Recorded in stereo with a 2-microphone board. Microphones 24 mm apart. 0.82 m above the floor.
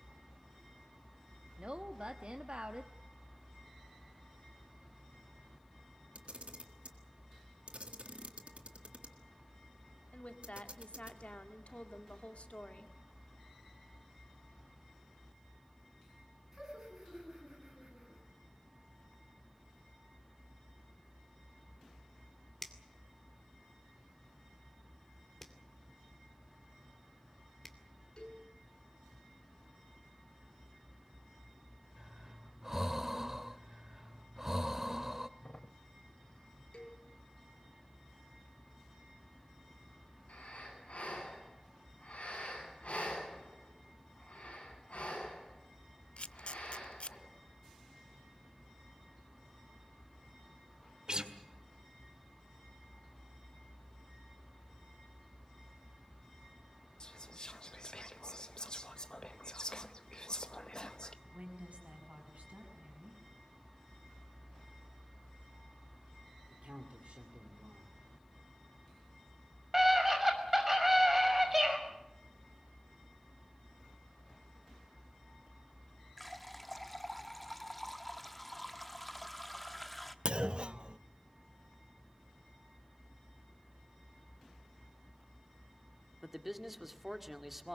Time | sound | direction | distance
1.6 | a woman speaking | 55° right (ahead or behind) | 1.0 m
6.2 | a camera shutter | 65° right (ahead or behind) | 1.8 m
10.1 | a woman speaking | 75° left (ahead or behind) | 1.9 m
16.5 | laughter | 20° right (ahead or behind) | 10 m
22.6 | a finger snap | 10° left (ahead or behind) | 2 m
28.2 | a cowbell | 40° left (ahead or behind) | 8.5 m
32.0 | breathing | 15° right (ahead or behind) | 0.8 m
35.4 | a crack | 30° left (ahead or behind) | 0.9 m
36.7 | a cowbell | 55° left (ahead or behind) | 6.5 m
40.3 | breathing | 65° left (ahead or behind) | 9 m
46.2 | a camera shutter | 60° left (ahead or behind) | 0.7 m
51.1 | a guitar | 40° right (ahead or behind) | 1.8 m
57.0 | whispering | 40° left (ahead or behind) | 0.6 m
61.2 | a woman speaking | 75° right (ahead or behind) | 5.5 m
66.5 | a man speaking | 75° right (ahead or behind) | 2.5 m
69.7 | a scream | 10° right (ahead or behind) | 5.5 m
76.2 | a running tap | 5° left (ahead or behind) | 1.0 m
80.2 | a clunk | 45° right (ahead or behind) | 0.5 m
86.2 | a man speaking | 10° right (ahead or behind) | 1.7 m